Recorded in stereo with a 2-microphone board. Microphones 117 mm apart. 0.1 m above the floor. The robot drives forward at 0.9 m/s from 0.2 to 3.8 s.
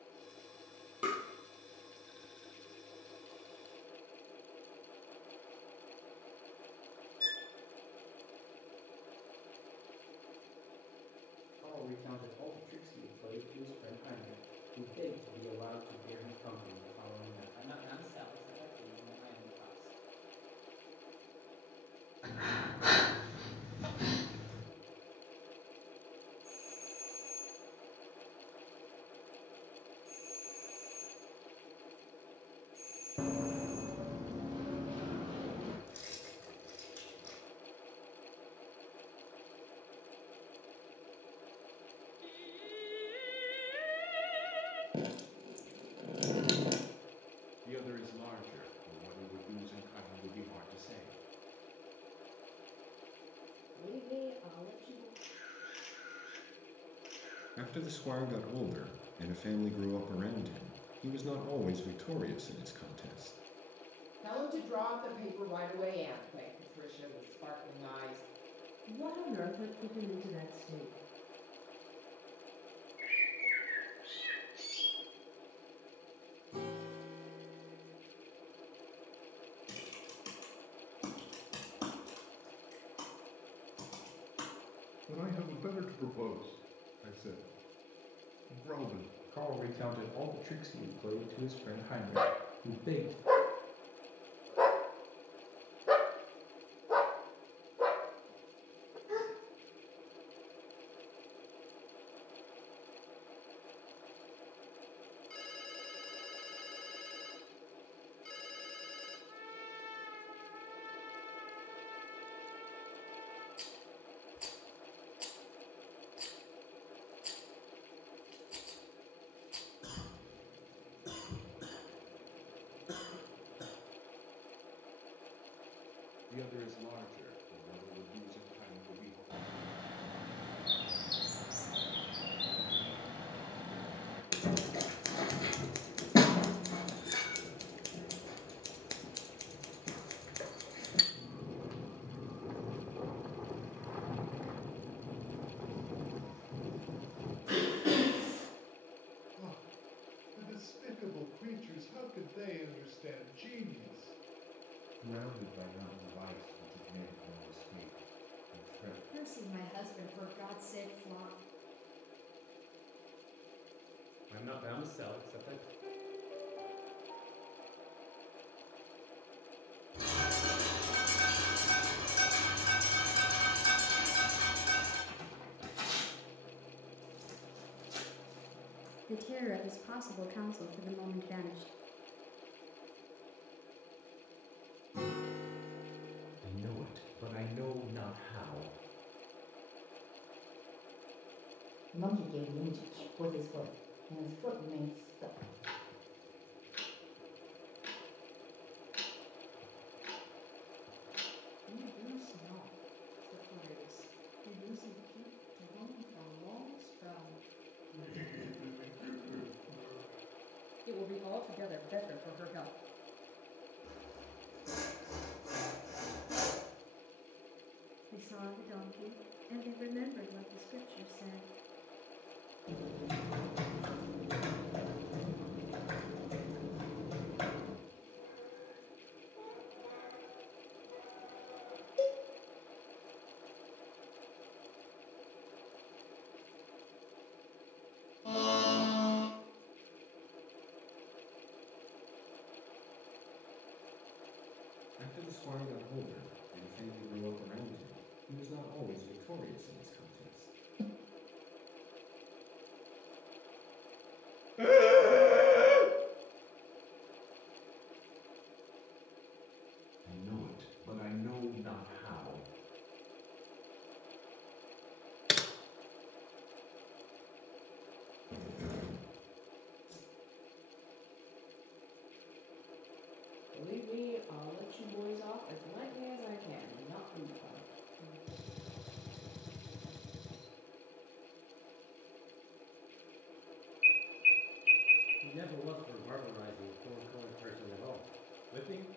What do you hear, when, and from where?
1.0 s tapping: 10° right (ahead or behind), 2 m
7.2 s a violin: 35° right (ahead or behind), 0.8 m
11.6 s a man speaking: 35° left (ahead or behind), 3 m
17.5 s a man speaking: 25° right (ahead or behind), 3 m
22.2 s breathing: 15° left (ahead or behind), 4 m
26.4 s a doorbell: 25° right (ahead or behind), 3.5 m
33.2 s running footsteps: 5° left (ahead or behind), 0.5 m; by 35.8 s 45° right (ahead or behind), 3 m
35.9 s keys jangling: 15° left (ahead or behind), 2 m
42.2 s singing: 20° left (ahead or behind), 0.6 m
44.9 s dripping: 50° right (ahead or behind), 0.6 m
47.6 s a man speaking: 15° left (ahead or behind), 1.4 m
53.8 s a woman speaking: centre (ahead or behind), 3.5 m
55.1 s a camera shutter: 5° right (ahead or behind), 1.5 m
57.6 s a man speaking: centre (ahead or behind), 1.1 m
64.2 s a woman speaking: 5° left (ahead or behind), 3 m
68.9 s a woman speaking: 10° right (ahead or behind), 1.6 m
73.0 s a bird: 5° left (ahead or behind), 2.5 m
76.5 s a guitar: 55° right (ahead or behind), 1.6 m
79.7 s typing on a keyboard: 35° left (ahead or behind), 2 m
85.1 s a man speaking: 15° left (ahead or behind), 1.3 m
89.3 s a man speaking: 35° left (ahead or behind), 1.9 m
92.2 s a dog barking: 5° left (ahead or behind), 0.9 m
99.1 s a gasp: 35° right (ahead or behind), 3 m
105.3 s a ringtone: 5° left (ahead or behind), 1.3 m
109.3 s a trumpet: 25° right (ahead or behind), 1.1 m
113.6 s a rattle: 10° right (ahead or behind), 1.3 m
119.8 s a cough: 30° left (ahead or behind), 1.4 m
126.3 s a man speaking: 30° left (ahead or behind), 1.4 m
129.3 s a bird: 40° right (ahead or behind), 1.2 m
134.3 s scissors: 35° left (ahead or behind), 0.6 m
141.1 s snoring: 5° right (ahead or behind), 1.2 m
147.5 s throat clearing: 25° right (ahead or behind), 3.5 m
149.4 s a man speaking: 5° left (ahead or behind), 1.8 m
155.0 s a man speaking: 35° right (ahead or behind), 1.9 m
159.1 s a woman speaking: 15° left (ahead or behind), 1.8 m
164.3 s a man speaking: 30° right (ahead or behind), 1.3 m
165.8 s a piano: 10° right (ahead or behind), 1.2 m
169.9 s a bird: 45° right (ahead or behind), 4 m
175.1 s tearing paper: 35° right (ahead or behind), 2.5 m
179.1 s a woman speaking: 20° left (ahead or behind), 1.2 m
184.9 s a guitar: 20° right (ahead or behind), 3 m
186.4 s a man speaking: 15° right (ahead or behind), 1.4 m
191.9 s a woman speaking: 5° left (ahead or behind), 1.9 m
195.4 s ticking: 15° left (ahead or behind), 1.5 m
201.7 s a woman speaking: 25° left (ahead or behind), 1.6 m
207.9 s laughter: 60° left (ahead or behind), 2.5 m
210.9 s a woman speaking: 25° left (ahead or behind), 1.2 m
213.8 s sawing: 25° left (ahead or behind), 3 m
218.1 s a woman speaking: 15° right (ahead or behind), 1.2 m
222.7 s typing on a keyboard: 60° left (ahead or behind), 3 m
227.9 s a squeak: 40° left (ahead or behind), 1.6 m
232.0 s a cowbell: 50° left (ahead or behind), 1.8 m
238.2 s a blender: 75° left (ahead or behind), 0.8 m
245.0 s a man speaking: 15° left (ahead or behind), 1.8 m
250.8 s a snare drum: 45° right (ahead or behind), 0.6 m
254.6 s a scream: 5° left (ahead or behind), 1.3 m
260.0 s a man speaking: 5° right (ahead or behind), 4.5 m
265.3 s typing on a keyboard: centre (ahead or behind), 0.6 m
268.3 s a cupboard door: 20° right (ahead or behind), 0.9 m
269.9 s a whoosh: 70° left (ahead or behind), 1.3 m
273.5 s a woman speaking: 40° left (ahead or behind), 2.5 m
278.3 s a gunshot: 5° right (ahead or behind), 0.6 m
283.8 s an alarm: 5° right (ahead or behind), 3 m
285.2 s a man speaking: 20° left (ahead or behind), 1.4 m